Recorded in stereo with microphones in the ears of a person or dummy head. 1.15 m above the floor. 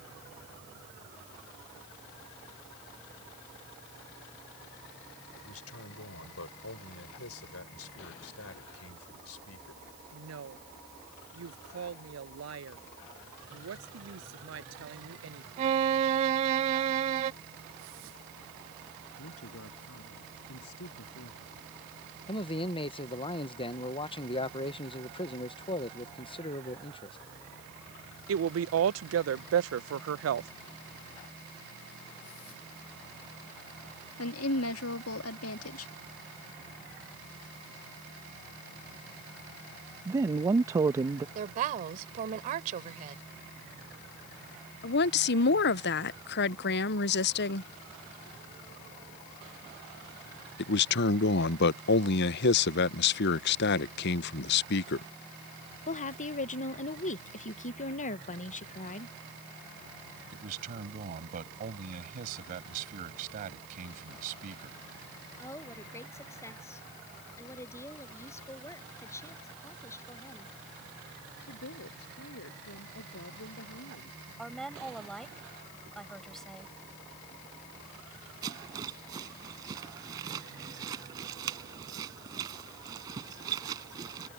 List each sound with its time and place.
5.3 s a man speaking: 85° left
10.1 s a woman speaking: 80° right
15.6 s a violin: 45° right (ahead or behind)
19.2 s a woman speaking: 75° left (ahead or behind)
22.3 s a man speaking: 25° left (ahead or behind)
28.3 s a woman speaking: 75° right (ahead or behind)
34.2 s a woman speaking: 80° left
40.0 s a man speaking: 20° right (ahead or behind)
41.4 s a woman speaking: 50° right (ahead or behind)
44.8 s a woman speaking: 55° left (ahead or behind)
50.6 s a man speaking: 60° left (ahead or behind)
55.9 s a woman speaking: 40° left (ahead or behind)
60.3 s a man speaking: 50° right (ahead or behind)
65.4 s a woman speaking: 20° left (ahead or behind)
71.5 s a woman speaking: 75° left (ahead or behind)
74.4 s a woman speaking: 5° left (ahead or behind)
78.4 s a rattle: 25° right (ahead or behind)